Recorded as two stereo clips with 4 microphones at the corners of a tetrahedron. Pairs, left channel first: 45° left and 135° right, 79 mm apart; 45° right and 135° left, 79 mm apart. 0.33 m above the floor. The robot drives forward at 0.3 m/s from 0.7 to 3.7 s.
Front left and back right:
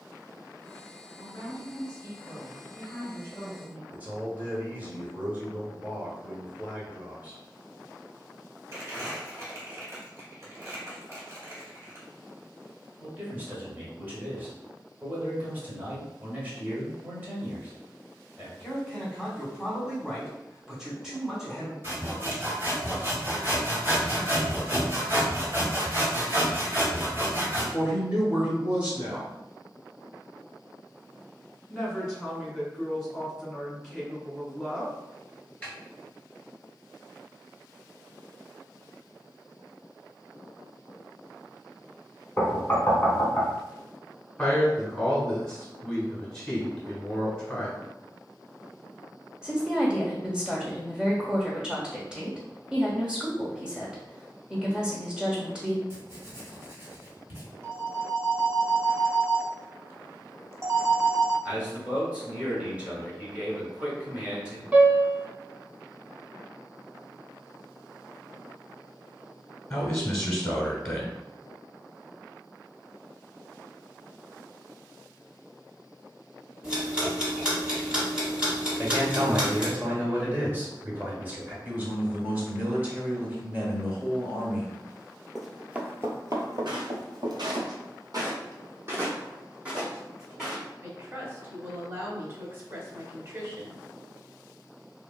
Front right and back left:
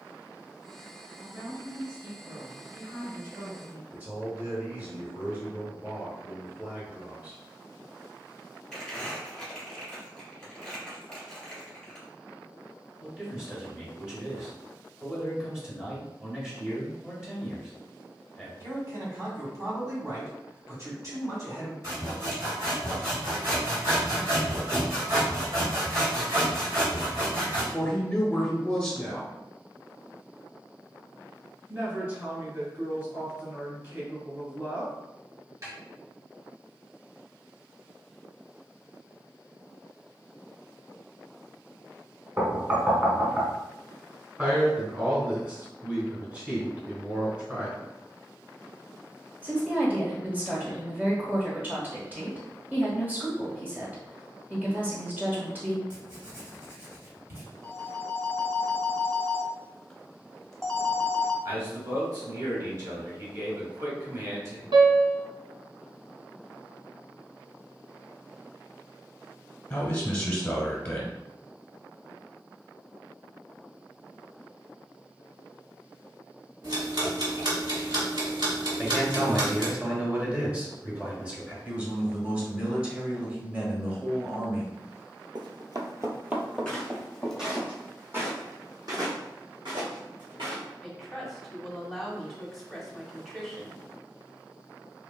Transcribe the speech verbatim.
It's all dead easy if Rosie don't balk when the flag drops. What difference does it make which it is? Or whether it comes tonight, or next year, or in ten years? Garrett Kennicott, you're probably right, but you're too much ahead of... For he knew where he was now. Never tell me that girls often are incapable of love. Higher than all this, we have achieved a moral triumph. Since the idea had been started in the very quarter which ought to dictate, he had no scruple, he said, in confessing his judgment to be... As the boats neared each other, he gave a quick command to How is Mister Stoddard then? I can't tell, my dear, until I know what it is, replied Mister Peck. He was one of the most military-looking men in the whole army. I trust you will allow me to express my contrition.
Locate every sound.
1.2 s a woman speaking: 80° left, 1.7 m; by 3.8 s 115° left, 1.8 m
3.9 s a man speaking: 175° left, 1.3 m
8.7 s crumpling: 130° right, 1.7 m
13.0 s a man speaking: 170° right, 1.3 m
18.6 s a man speaking: 145° left, 1.7 m
21.8 s sawing: 175° left, 1.5 m
27.7 s a woman speaking: 110° right, 0.9 m
31.7 s a woman speaking: 130° left, 1.5 m
35.6 s a snare drum: 120° left, 1.6 m
42.4 s knocking: 100° left, 1.0 m
44.4 s a man speaking: 105° left, 1.3 m
49.4 s a woman speaking: 160° left, 1.0 m
55.9 s writing: straight behind, 1.1 m
57.6 s a phone ringing: 125° right, 0.5 m
61.5 s a man speaking: 155° left, 1.5 m
64.7 s a piano: 155° left, 0.5 m
69.7 s a man speaking: 15° right, 0.8 m
76.6 s ticking: 150° left, 1.3 m
78.8 s a man speaking: 175° right, 1.2 m
81.7 s a man speaking: straight behind, 1.0 m
85.3 s running footsteps: 135° left, 0.6 m; by 87.7 s 120° right, 1.0 m
86.7 s footsteps: 125° right, 1.2 m; by 90.6 s 140° left, 1.6 m
90.8 s a woman speaking: 140° right, 0.9 m